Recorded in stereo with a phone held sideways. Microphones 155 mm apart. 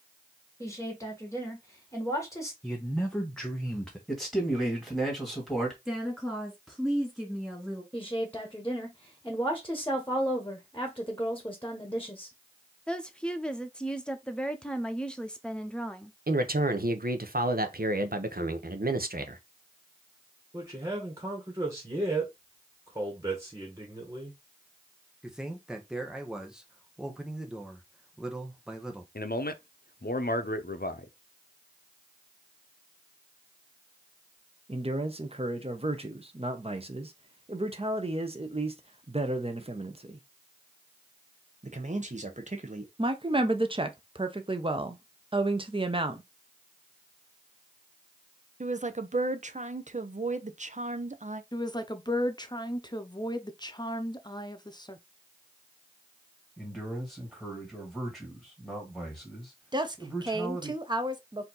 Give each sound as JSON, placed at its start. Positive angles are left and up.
{"t": 0.6, "sound": "a woman speaking", "side_deg": 20, "distance_m": 1.9}
{"t": 2.6, "sound": "a man speaking", "side_deg": 5, "distance_m": 0.9}
{"t": 4.1, "sound": "a man speaking", "side_deg": 0, "distance_m": 2.5}
{"t": 5.8, "sound": "a woman speaking", "side_deg": 0, "distance_m": 1.7}
{"t": 7.9, "sound": "a woman speaking", "side_deg": 15, "distance_m": 1.0}
{"t": 12.9, "sound": "a woman speaking", "side_deg": 5, "distance_m": 0.7}
{"t": 16.3, "sound": "a man speaking", "side_deg": -75, "distance_m": 0.7}
{"t": 20.5, "sound": "a man speaking", "side_deg": -20, "distance_m": 1.5}
{"t": 25.2, "sound": "a man speaking", "side_deg": -5, "distance_m": 0.9}
{"t": 29.1, "sound": "a man speaking", "side_deg": 85, "distance_m": 0.7}
{"t": 34.7, "sound": "a man speaking", "side_deg": -40, "distance_m": 0.9}
{"t": 41.6, "sound": "a man speaking", "side_deg": -50, "distance_m": 1.1}
{"t": 43.0, "sound": "a woman speaking", "side_deg": -35, "distance_m": 0.7}
{"t": 48.6, "sound": "a woman speaking", "side_deg": -50, "distance_m": 0.6}
{"t": 51.5, "sound": "a woman speaking", "side_deg": 30, "distance_m": 0.6}
{"t": 56.6, "sound": "a man speaking", "side_deg": 0, "distance_m": 2.5}
{"t": 59.7, "sound": "a woman speaking", "side_deg": -30, "distance_m": 0.7}